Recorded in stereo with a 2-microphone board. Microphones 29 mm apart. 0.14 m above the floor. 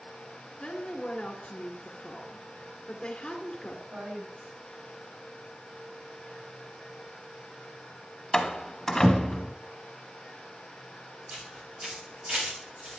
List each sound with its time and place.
0.6 s a woman speaking: 35° left (ahead or behind), 1.7 m
3.9 s a woman speaking: 70° right (ahead or behind), 5 m
8.3 s a door slam: 20° left (ahead or behind), 1.0 m
11.3 s a camera shutter: 50° right (ahead or behind), 7 m